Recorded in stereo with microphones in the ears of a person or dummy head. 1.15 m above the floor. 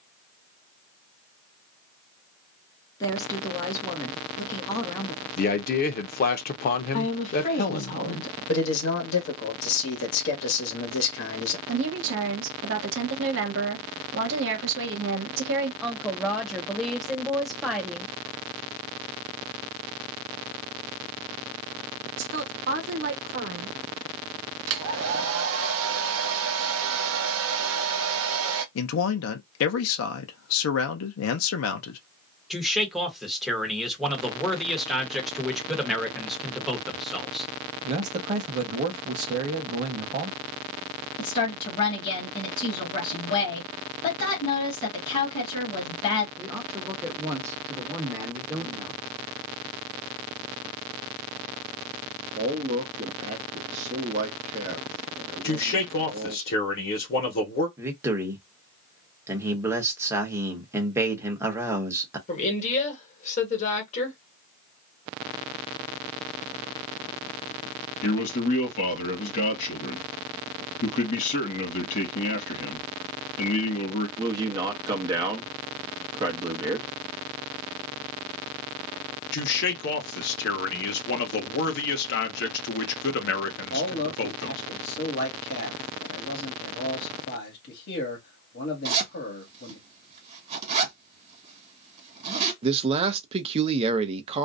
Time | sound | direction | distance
3.0 | a woman speaking | 20° left (ahead or behind) | 0.9 m
5.4 | a man speaking | 45° left (ahead or behind) | 0.5 m
6.9 | a woman speaking | 45° left (ahead or behind) | 1.4 m
8.5 | a man speaking | 65° left (ahead or behind) | 1.1 m
11.7 | a woman speaking | 65° right (ahead or behind) | 1.0 m
15.8 | a woman speaking | 5° right (ahead or behind) | 0.6 m
22.2 | a woman speaking | 60° right (ahead or behind) | 0.9 m
24.7 | a hair dryer | 75° right (ahead or behind) | 0.6 m
28.8 | a man speaking | 80° left | 0.6 m
32.5 | a man speaking | centre (ahead or behind) | 1.0 m
37.8 | a man speaking | 40° right (ahead or behind) | 0.7 m
41.2 | a woman speaking | 35° left (ahead or behind) | 1.2 m
46.4 | a man speaking | 10° right (ahead or behind) | 1.1 m
52.4 | a man speaking | 40° right (ahead or behind) | 0.8 m
55.4 | a man speaking | 60° left (ahead or behind) | 0.9 m
57.8 | a man speaking | 15° right (ahead or behind) | 0.9 m
62.3 | a woman speaking | 45° left (ahead or behind) | 1.3 m
68.0 | a man speaking | 45° left (ahead or behind) | 1.5 m
74.2 | a man speaking | 20° right (ahead or behind) | 0.7 m
79.3 | a man speaking | 60° left (ahead or behind) | 0.9 m
83.7 | a man speaking | 55° left (ahead or behind) | 1.2 m
88.8 | a zipper | 35° right (ahead or behind) | 1.5 m
92.6 | a man speaking | 35° right (ahead or behind) | 0.5 m